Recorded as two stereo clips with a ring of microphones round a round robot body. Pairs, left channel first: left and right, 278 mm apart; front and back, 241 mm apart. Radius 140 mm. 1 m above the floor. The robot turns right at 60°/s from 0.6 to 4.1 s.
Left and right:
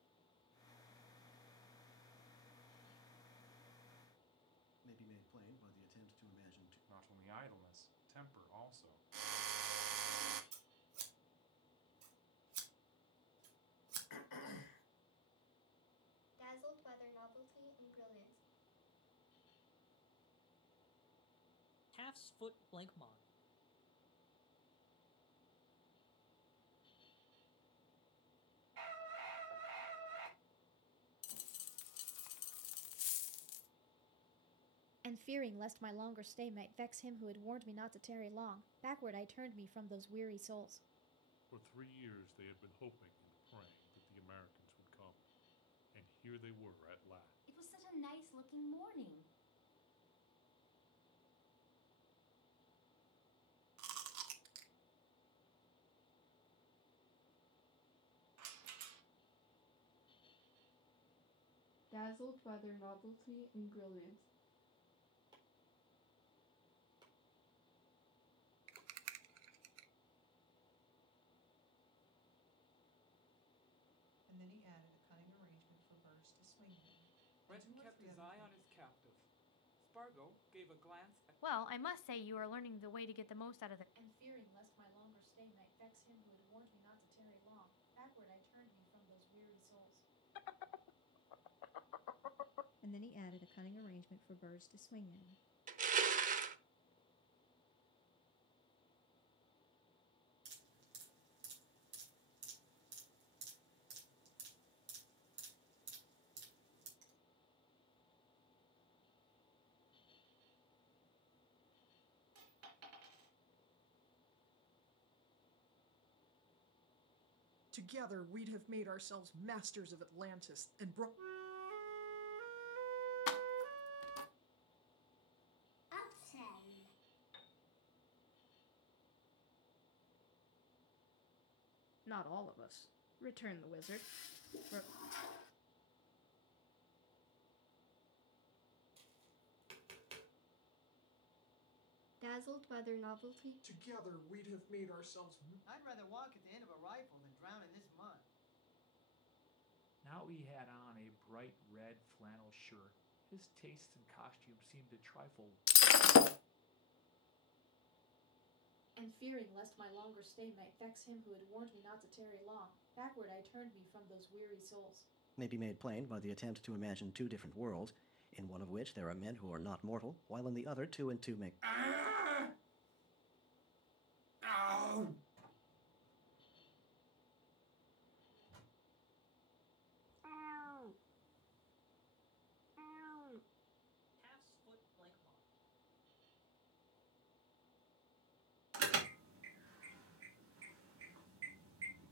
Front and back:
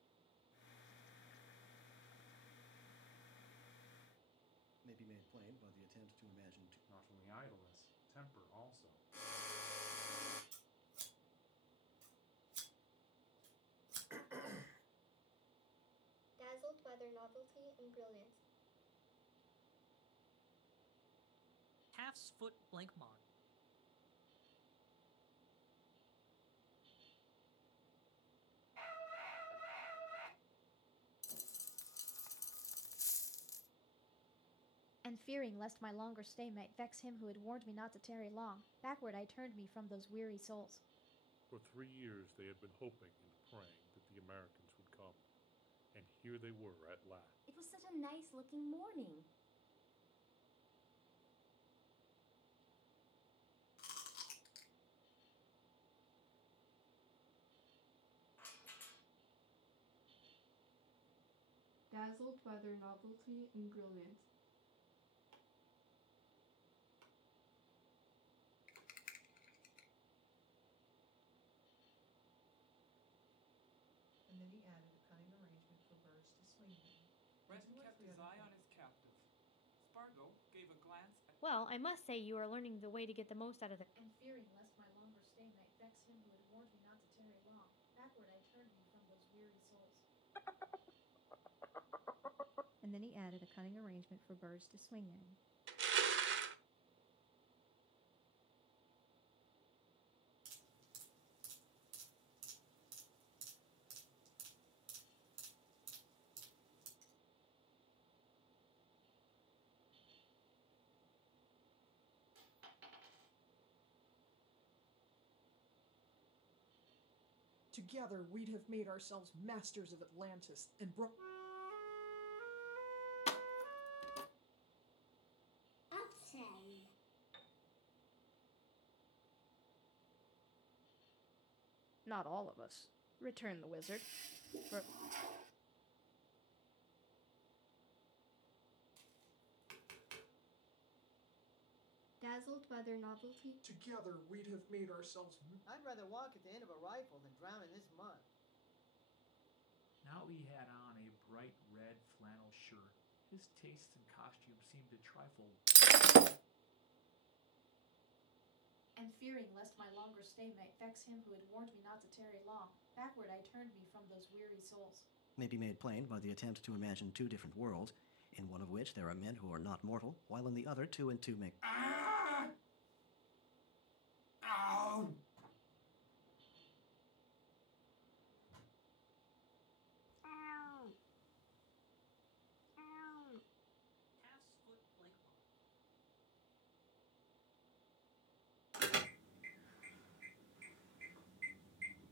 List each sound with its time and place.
4.8 s a man speaking: 130° left, 1.8 m
6.9 s a man speaking: 80° right, 1.6 m
9.1 s a drill: 80° right, 1.5 m
10.5 s scissors: 130° right, 2 m
14.1 s throat clearing: 100° left, 3 m
16.4 s a woman speaking: 105° left, 3.5 m
21.9 s a man speaking: 160° left, 0.8 m
28.8 s a scream: 135° right, 4.5 m
31.2 s a dropped coin: 75° left, 0.7 m
35.0 s a woman speaking: 85° right, 0.5 m
41.5 s a man speaking: 100° left, 0.8 m
47.5 s a woman speaking: 100° left, 2 m
53.8 s chewing: 60° right, 1.6 m
58.4 s a rattle: 80° right, 1.4 m
61.9 s a woman speaking: 165° left, 1.8 m
65.3 s chopping: 165° right, 4.5 m
68.7 s a rattle: 60° right, 0.7 m
74.3 s a woman speaking: 100° right, 3.5 m
77.5 s a man speaking: straight behind, 2 m
81.4 s a woman speaking: 65° left, 0.7 m
84.0 s a woman speaking: 120° right, 5.5 m
90.3 s laughter: 80° left, 0.5 m
92.8 s a woman speaking: 100° left, 0.5 m
95.7 s crushing: 145° right, 0.9 m
100.5 s dripping: 145° right, 5.5 m
107.0 s a finger snap: 145° right, 6 m
112.3 s a dropped coin: 130° right, 4.5 m
117.7 s a woman speaking: 120° right, 1.0 m
121.2 s a flute: 135° right, 0.8 m
123.3 s keys jangling: 65° left, 1.0 m
125.9 s a child speaking: 65° left, 1.6 m
127.3 s a piano: 140° left, 3.5 m
132.1 s a woman speaking: 90° left, 0.6 m
133.8 s a toilet flushing: 130° left, 0.8 m
139.0 s tapping: 160° right, 3 m
142.2 s a woman speaking: 135° right, 1.4 m
143.6 s a woman speaking: 145° left, 3 m
145.7 s a man speaking: 75° left, 1.8 m
150.0 s a man speaking: straight ahead, 1.2 m
155.7 s breaking glass: 135° left, 0.8 m
159.0 s a woman speaking: 160° right, 3 m
165.4 s a man speaking: straight ahead, 0.6 m
171.6 s a shout: 35° right, 2 m
175.4 s a sliding door: 135° right, 6.5 m
180.1 s a cat meowing: 10° right, 0.6 m
184.2 s a man speaking: 175° right, 5.5 m
188.7 s an alarm: 130° right, 3 m